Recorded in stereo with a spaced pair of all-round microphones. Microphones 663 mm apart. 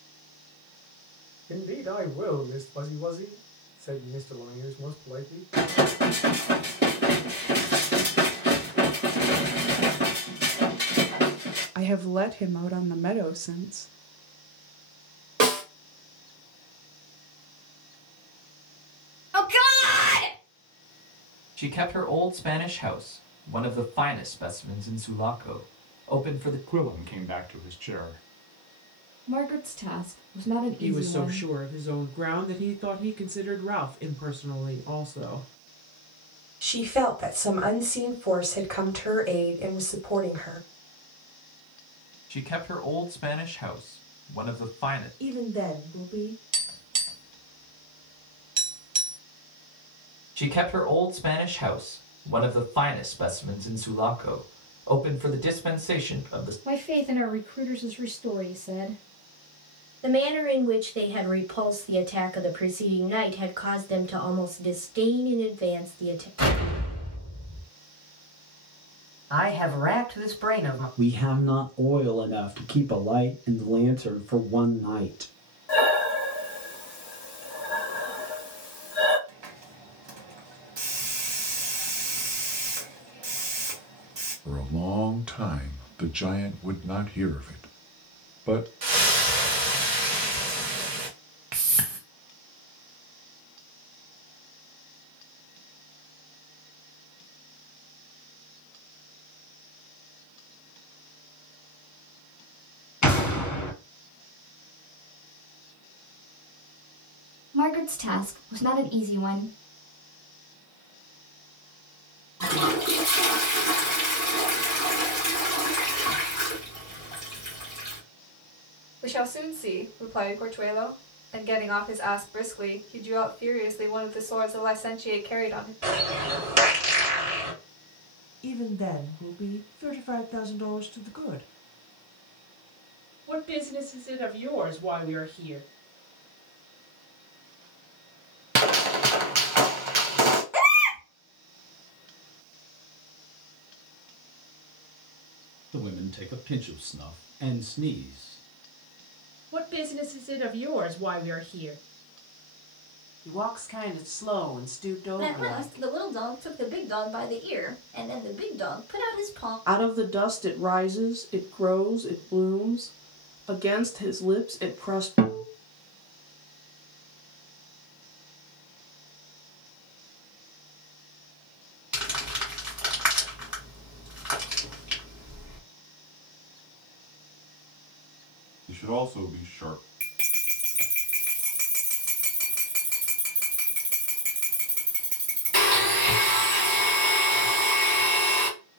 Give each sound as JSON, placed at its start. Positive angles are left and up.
{"t": 1.5, "sound": "a man speaking", "side_deg": -45, "distance_m": 1.6}
{"t": 5.5, "sound": "dishes clattering", "side_deg": -15, "distance_m": 1.3}
{"t": 11.8, "sound": "a woman speaking", "side_deg": -75, "distance_m": 0.5}
{"t": 15.4, "sound": "a snare drum", "side_deg": -65, "distance_m": 1.0}
{"t": 19.3, "sound": "a shout", "side_deg": -25, "distance_m": 1.3}
{"t": 21.6, "sound": "a man speaking", "side_deg": -40, "distance_m": 1.8}
{"t": 26.7, "sound": "a man speaking", "side_deg": -35, "distance_m": 0.7}
{"t": 29.3, "sound": "a woman speaking", "side_deg": -10, "distance_m": 1.0}
{"t": 30.8, "sound": "a woman speaking", "side_deg": -15, "distance_m": 0.7}
{"t": 36.6, "sound": "a woman speaking", "side_deg": -45, "distance_m": 1.7}
{"t": 42.3, "sound": "a man speaking", "side_deg": 40, "distance_m": 0.7}
{"t": 45.2, "sound": "a woman speaking", "side_deg": -65, "distance_m": 1.0}
{"t": 46.5, "sound": "tapping", "side_deg": -45, "distance_m": 0.6}
{"t": 50.4, "sound": "a man speaking", "side_deg": -35, "distance_m": 1.5}
{"t": 56.6, "sound": "a woman speaking", "side_deg": -10, "distance_m": 0.9}
{"t": 60.0, "sound": "a woman speaking", "side_deg": -55, "distance_m": 1.2}
{"t": 66.4, "sound": "an explosion", "side_deg": -25, "distance_m": 1.5}
{"t": 69.3, "sound": "a man speaking", "side_deg": -40, "distance_m": 1.6}
{"t": 71.0, "sound": "a man speaking", "side_deg": -60, "distance_m": 1.3}
{"t": 75.7, "sound": "breathing", "side_deg": 40, "distance_m": 0.6}
{"t": 79.3, "sound": "a hiss", "side_deg": -40, "distance_m": 0.8}
{"t": 84.5, "sound": "a man speaking", "side_deg": 0, "distance_m": 0.6}
{"t": 88.8, "sound": "a splash", "side_deg": -60, "distance_m": 1.0}
{"t": 91.5, "sound": "a whoosh", "side_deg": -60, "distance_m": 0.6}
{"t": 103.0, "sound": "an explosion", "side_deg": 25, "distance_m": 1.0}
{"t": 107.5, "sound": "a woman speaking", "side_deg": -20, "distance_m": 1.6}
{"t": 112.4, "sound": "a toilet flushing", "side_deg": -30, "distance_m": 1.5}
{"t": 119.0, "sound": "a woman speaking", "side_deg": -40, "distance_m": 1.6}
{"t": 125.8, "sound": "a bird", "side_deg": -50, "distance_m": 1.7}
{"t": 128.4, "sound": "a woman speaking", "side_deg": 25, "distance_m": 0.8}
{"t": 133.3, "sound": "a woman speaking", "side_deg": -50, "distance_m": 1.7}
{"t": 138.6, "sound": "a gunshot", "side_deg": -50, "distance_m": 0.5}
{"t": 140.5, "sound": "a baby crying", "side_deg": -5, "distance_m": 1.2}
{"t": 145.7, "sound": "a man speaking", "side_deg": -40, "distance_m": 0.6}
{"t": 149.5, "sound": "a woman speaking", "side_deg": -20, "distance_m": 0.7}
{"t": 153.2, "sound": "a woman speaking", "side_deg": 5, "distance_m": 1.4}
{"t": 155.2, "sound": "a woman speaking", "side_deg": -45, "distance_m": 1.4}
{"t": 159.7, "sound": "a woman speaking", "side_deg": -5, "distance_m": 1.0}
{"t": 165.2, "sound": "a guitar", "side_deg": -15, "distance_m": 1.1}
{"t": 171.9, "sound": "crumpling", "side_deg": 0, "distance_m": 1.7}
{"t": 178.7, "sound": "a man speaking", "side_deg": -45, "distance_m": 1.8}
{"t": 180.0, "sound": "cutlery clinking", "side_deg": -65, "distance_m": 1.1}
{"t": 185.5, "sound": "a blender", "side_deg": -35, "distance_m": 1.6}